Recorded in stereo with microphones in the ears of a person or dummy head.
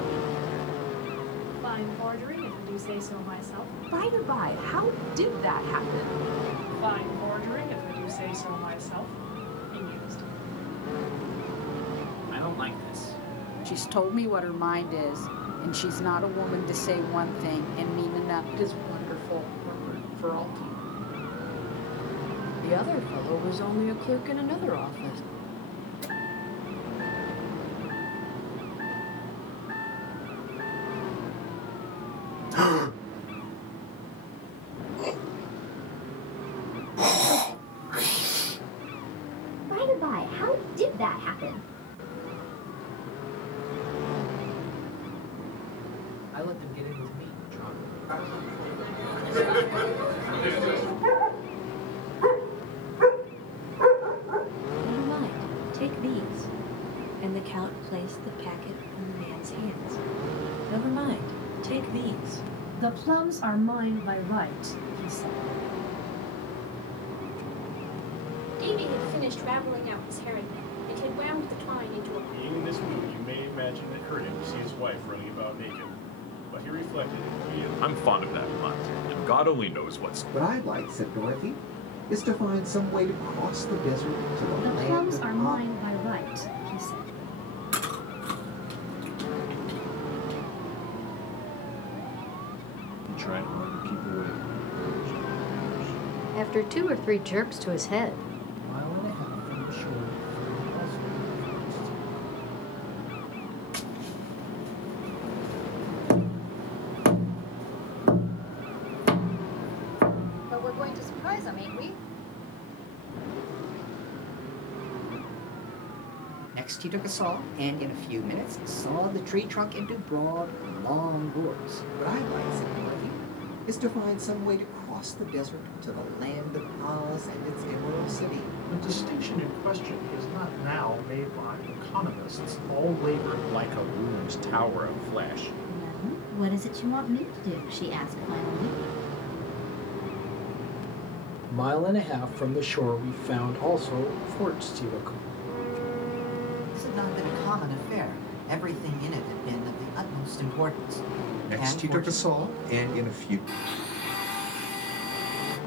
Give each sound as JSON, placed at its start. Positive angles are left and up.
{"t": 1.5, "sound": "a woman speaking", "side_deg": -70, "distance_m": 1.4}
{"t": 3.9, "sound": "a woman speaking", "side_deg": -70, "distance_m": 0.6}
{"t": 6.7, "sound": "a woman speaking", "side_deg": -60, "distance_m": 4.0}
{"t": 12.3, "sound": "a man speaking", "side_deg": -75, "distance_m": 1.3}
{"t": 13.7, "sound": "a woman speaking", "side_deg": 65, "distance_m": 0.5}
{"t": 18.5, "sound": "a woman speaking", "side_deg": -55, "distance_m": 2.5}
{"t": 22.6, "sound": "a woman speaking", "side_deg": 50, "distance_m": 0.6}
{"t": 26.0, "sound": "a chime", "side_deg": -55, "distance_m": 4.0}
{"t": 32.5, "sound": "a gasp", "side_deg": -65, "distance_m": 2.5}
{"t": 35.0, "sound": "writing", "side_deg": 0, "distance_m": 1.1}
{"t": 37.0, "sound": "breathing", "side_deg": -75, "distance_m": 1.7}
{"t": 39.6, "sound": "a woman speaking", "side_deg": -40, "distance_m": 1.2}
{"t": 46.3, "sound": "a woman speaking", "side_deg": -65, "distance_m": 2.5}
{"t": 48.1, "sound": "laughter", "side_deg": -75, "distance_m": 4.0}
{"t": 51.0, "sound": "a dog barking", "side_deg": -65, "distance_m": 3.0}
{"t": 54.8, "sound": "a woman speaking", "side_deg": -45, "distance_m": 2.5}
{"t": 60.7, "sound": "a woman speaking", "side_deg": -60, "distance_m": 1.7}
{"t": 62.7, "sound": "a woman speaking", "side_deg": -75, "distance_m": 1.6}
{"t": 68.6, "sound": "a woman speaking", "side_deg": -70, "distance_m": 4.0}
{"t": 72.3, "sound": "a man speaking", "side_deg": -70, "distance_m": 4.0}
{"t": 77.8, "sound": "a man speaking", "side_deg": 55, "distance_m": 0.6}
{"t": 80.3, "sound": "a man speaking", "side_deg": -50, "distance_m": 1.3}
{"t": 84.6, "sound": "a woman speaking", "side_deg": -40, "distance_m": 1.8}
{"t": 87.7, "sound": "chewing", "side_deg": -40, "distance_m": 2.5}
{"t": 93.1, "sound": "a man speaking", "side_deg": -20, "distance_m": 1.1}
{"t": 96.3, "sound": "a woman speaking", "side_deg": -5, "distance_m": 0.7}
{"t": 98.6, "sound": "a man speaking", "side_deg": -80, "distance_m": 1.6}
{"t": 103.7, "sound": "tapping", "side_deg": -45, "distance_m": 0.9}
{"t": 110.5, "sound": "a woman speaking", "side_deg": 85, "distance_m": 0.9}
{"t": 116.5, "sound": "a man speaking", "side_deg": -45, "distance_m": 0.8}
{"t": 122.0, "sound": "a man speaking", "side_deg": -45, "distance_m": 2.5}
{"t": 128.7, "sound": "a man speaking", "side_deg": -85, "distance_m": 2.5}
{"t": 133.5, "sound": "a man speaking", "side_deg": -60, "distance_m": 0.7}
{"t": 135.7, "sound": "a woman speaking", "side_deg": -35, "distance_m": 1.6}
{"t": 141.5, "sound": "a man speaking", "side_deg": 0, "distance_m": 0.9}
{"t": 145.4, "sound": "a flute", "side_deg": -75, "distance_m": 1.8}
{"t": 146.7, "sound": "a man speaking", "side_deg": -85, "distance_m": 1.7}
{"t": 151.5, "sound": "a man speaking", "side_deg": -60, "distance_m": 1.0}
{"t": 153.5, "sound": "a blender", "side_deg": -80, "distance_m": 1.9}